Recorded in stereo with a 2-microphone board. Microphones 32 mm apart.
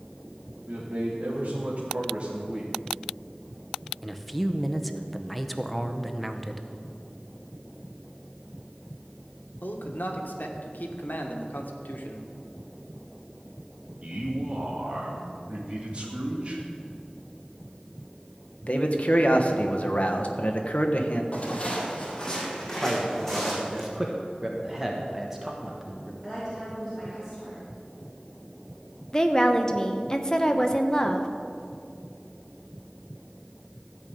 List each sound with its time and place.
0.7 s a man speaking: 85° right, 1.9 m; by 2.7 s 25° right (ahead or behind), 1.6 m
4.0 s a man speaking: 5° left (ahead or behind), 0.8 m
9.6 s a man speaking: 85° left, 1.4 m
14.0 s a man speaking: 40° right (ahead or behind), 2.5 m
18.7 s a man speaking: 45° left (ahead or behind), 1.2 m
21.3 s footsteps: 40° left (ahead or behind), 2.5 m; by 23.8 s 5° left (ahead or behind), 5 m
22.8 s a man speaking: 15° right (ahead or behind), 1.2 m
26.2 s a woman speaking: 10° right (ahead or behind), 4 m
29.1 s a woman speaking: 20° left (ahead or behind), 0.9 m